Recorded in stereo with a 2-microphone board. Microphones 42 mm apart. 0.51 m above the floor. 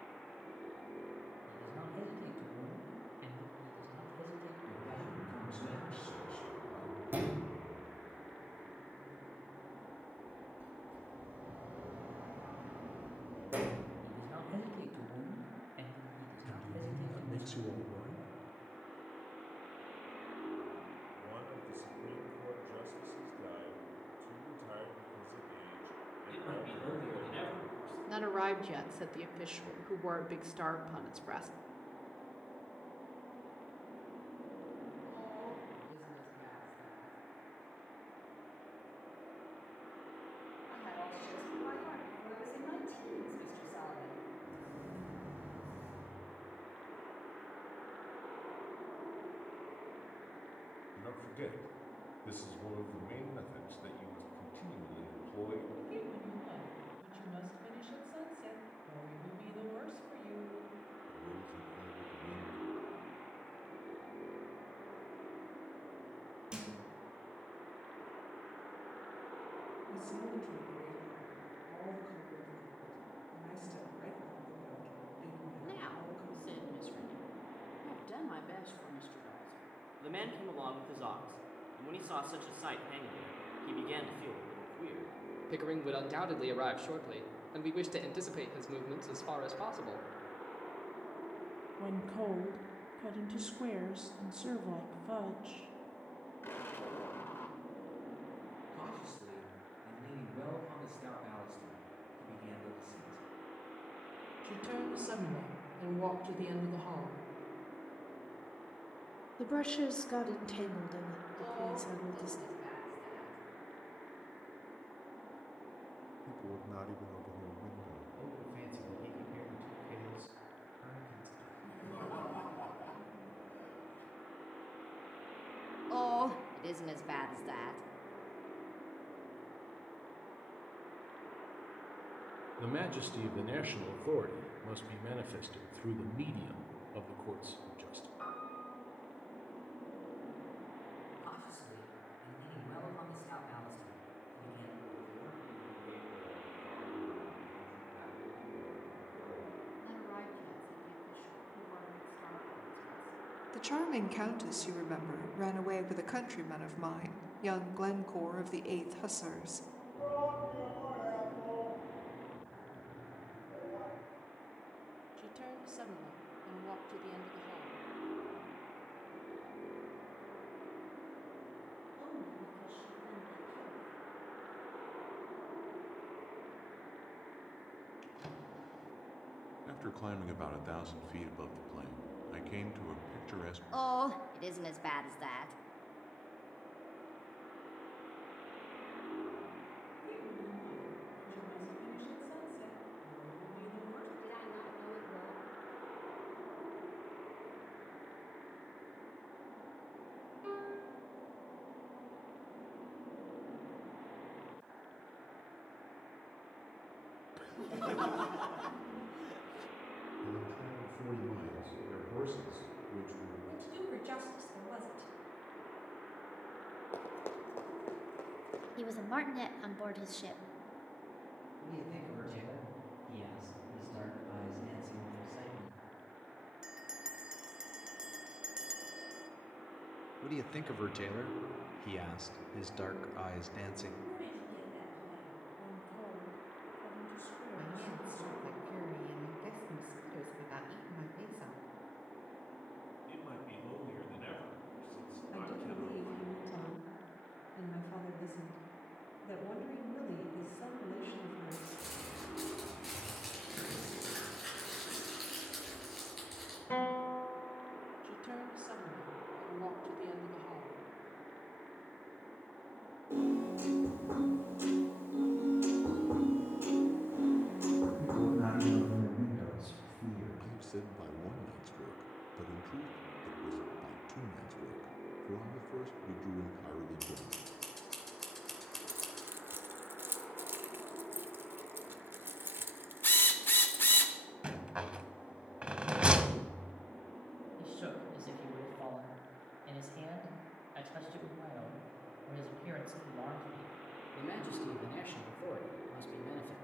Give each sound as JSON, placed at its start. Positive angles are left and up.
{"t": 1.5, "sound": "a man speaking", "side_deg": -65, "distance_m": 3.0}
{"t": 4.7, "sound": "a man speaking", "side_deg": 25, "distance_m": 8.0}
{"t": 7.1, "sound": "a sliding door", "side_deg": -55, "distance_m": 8.5}
{"t": 14.0, "sound": "a man speaking", "side_deg": -60, "distance_m": 2.0}
{"t": 16.4, "sound": "a man speaking", "side_deg": 10, "distance_m": 1.4}
{"t": 21.1, "sound": "a man speaking", "side_deg": -65, "distance_m": 1.9}
{"t": 26.3, "sound": "a man speaking", "side_deg": 5, "distance_m": 8.5}
{"t": 28.1, "sound": "a woman speaking", "side_deg": -20, "distance_m": 1.1}
{"t": 35.0, "sound": "a woman speaking", "side_deg": -75, "distance_m": 7.5}
{"t": 40.7, "sound": "a woman speaking", "side_deg": 65, "distance_m": 4.5}
{"t": 44.4, "sound": "a microwave", "side_deg": -70, "distance_m": 3.0}
{"t": 51.0, "sound": "a man speaking", "side_deg": 50, "distance_m": 2.0}
{"t": 55.8, "sound": "a woman speaking", "side_deg": -30, "distance_m": 2.5}
{"t": 61.1, "sound": "a man speaking", "side_deg": -40, "distance_m": 1.1}
{"t": 66.5, "sound": "a thud", "side_deg": -20, "distance_m": 3.0}
{"t": 69.9, "sound": "a woman speaking", "side_deg": 20, "distance_m": 6.5}
{"t": 75.6, "sound": "a woman speaking", "side_deg": 35, "distance_m": 1.4}
{"t": 80.0, "sound": "a man speaking", "side_deg": -40, "distance_m": 1.5}
{"t": 85.5, "sound": "a man speaking", "side_deg": -15, "distance_m": 1.3}
{"t": 91.8, "sound": "a woman speaking", "side_deg": -20, "distance_m": 0.9}
{"t": 96.4, "sound": "an explosion", "side_deg": 60, "distance_m": 1.3}
{"t": 98.7, "sound": "a man speaking", "side_deg": -25, "distance_m": 8.0}
{"t": 104.4, "sound": "a woman speaking", "side_deg": -40, "distance_m": 2.0}
{"t": 109.4, "sound": "a woman speaking", "side_deg": 20, "distance_m": 1.0}
{"t": 111.4, "sound": "a woman speaking", "side_deg": 0, "distance_m": 6.0}
{"t": 116.3, "sound": "a man speaking", "side_deg": -5, "distance_m": 0.6}
{"t": 118.2, "sound": "a man speaking", "side_deg": -45, "distance_m": 3.5}
{"t": 121.4, "sound": "laughter", "side_deg": 50, "distance_m": 3.5}
{"t": 125.9, "sound": "a woman speaking", "side_deg": -10, "distance_m": 0.7}
{"t": 132.6, "sound": "a man speaking", "side_deg": -50, "distance_m": 1.2}
{"t": 138.2, "sound": "a piano", "side_deg": 30, "distance_m": 5.5}
{"t": 141.2, "sound": "a man speaking", "side_deg": 65, "distance_m": 4.5}
{"t": 144.8, "sound": "a man speaking", "side_deg": -80, "distance_m": 6.5}
{"t": 149.8, "sound": "a woman speaking", "side_deg": 50, "distance_m": 3.5}
{"t": 153.5, "sound": "a woman speaking", "side_deg": -5, "distance_m": 0.8}
{"t": 160.0, "sound": "a shout", "side_deg": 40, "distance_m": 5.5}
{"t": 165.2, "sound": "a woman speaking", "side_deg": -25, "distance_m": 0.9}
{"t": 172.0, "sound": "a woman speaking", "side_deg": -35, "distance_m": 7.0}
{"t": 178.0, "sound": "a drawer", "side_deg": 0, "distance_m": 1.5}
{"t": 179.7, "sound": "a man speaking", "side_deg": -15, "distance_m": 0.9}
{"t": 183.7, "sound": "a woman speaking", "side_deg": 15, "distance_m": 0.7}
{"t": 189.9, "sound": "a woman speaking", "side_deg": 75, "distance_m": 4.0}
{"t": 194.2, "sound": "a woman speaking", "side_deg": 50, "distance_m": 2.0}
{"t": 200.4, "sound": "a piano", "side_deg": -35, "distance_m": 3.0}
{"t": 207.4, "sound": "laughter", "side_deg": -15, "distance_m": 0.8}
{"t": 210.2, "sound": "a man speaking", "side_deg": -55, "distance_m": 5.0}
{"t": 213.5, "sound": "a woman speaking", "side_deg": -50, "distance_m": 3.5}
{"t": 216.9, "sound": "running footsteps", "side_deg": 60, "distance_m": 1.0}
{"t": 218.8, "sound": "a woman speaking", "side_deg": 5, "distance_m": 0.9}
{"t": 221.6, "sound": "a man speaking", "side_deg": -20, "distance_m": 6.0}
{"t": 226.6, "sound": "a bell", "side_deg": -15, "distance_m": 0.8}
{"t": 230.2, "sound": "a man speaking", "side_deg": 15, "distance_m": 0.8}
{"t": 234.0, "sound": "a woman speaking", "side_deg": -60, "distance_m": 5.5}
{"t": 235.6, "sound": "a woman speaking", "side_deg": 55, "distance_m": 2.5}
{"t": 237.6, "sound": "a woman speaking", "side_deg": -40, "distance_m": 1.6}
{"t": 243.1, "sound": "a man speaking", "side_deg": 35, "distance_m": 5.0}
{"t": 245.3, "sound": "a woman speaking", "side_deg": 70, "distance_m": 4.0}
{"t": 251.5, "sound": "crumpling", "side_deg": 0, "distance_m": 6.0}
{"t": 256.7, "sound": "a guitar", "side_deg": 60, "distance_m": 2.0}
{"t": 258.0, "sound": "a woman speaking", "side_deg": -35, "distance_m": 1.4}
{"t": 263.1, "sound": "a piano", "side_deg": -80, "distance_m": 6.5}
{"t": 268.0, "sound": "a man speaking", "side_deg": -25, "distance_m": 5.0}
{"t": 270.4, "sound": "a man speaking", "side_deg": 5, "distance_m": 0.9}
{"t": 277.0, "sound": "scissors", "side_deg": 10, "distance_m": 2.5}
{"t": 278.9, "sound": "keys jangling", "side_deg": -60, "distance_m": 0.8}
{"t": 283.0, "sound": "a drill", "side_deg": 55, "distance_m": 1.2}
{"t": 284.4, "sound": "a rattle", "side_deg": -30, "distance_m": 0.8}
{"t": 287.6, "sound": "a man speaking", "side_deg": -30, "distance_m": 3.5}
{"t": 294.1, "sound": "a man speaking", "side_deg": 50, "distance_m": 1.9}